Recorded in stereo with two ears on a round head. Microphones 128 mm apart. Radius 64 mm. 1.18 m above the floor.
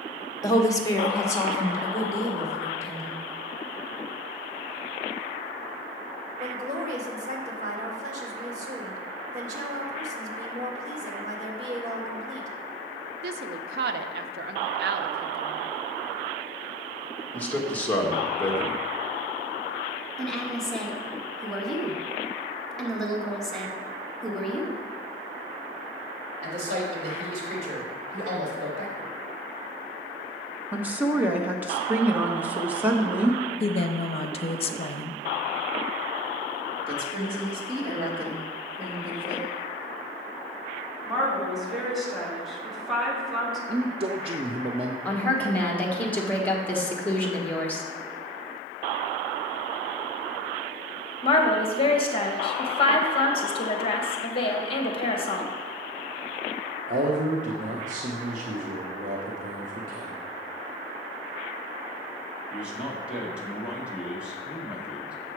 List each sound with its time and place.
0.4 s a woman speaking: 25° left (ahead or behind), 0.8 m; by 3.2 s 20° left (ahead or behind), 3 m
6.4 s a woman speaking: 50° right (ahead or behind), 1.8 m
13.2 s a woman speaking: 75° right (ahead or behind), 0.6 m
17.3 s a man speaking: 10° left (ahead or behind), 1.4 m
20.2 s a woman speaking: centre (ahead or behind), 1.7 m
26.4 s a man speaking: 50° right (ahead or behind), 3 m
30.7 s a woman speaking: 10° right (ahead or behind), 1.0 m
33.6 s a woman speaking: 40° left (ahead or behind), 0.8 m
36.9 s a woman speaking: 35° right (ahead or behind), 1.9 m
41.1 s a woman speaking: centre (ahead or behind), 2.5 m
43.7 s a man speaking: 40° right (ahead or behind), 0.6 m
45.0 s a woman speaking: 10° left (ahead or behind), 1.5 m
51.2 s a woman speaking: 40° left (ahead or behind), 1.2 m
56.9 s a man speaking: 55° right (ahead or behind), 0.9 m
62.5 s a man speaking: 5° right (ahead or behind), 2 m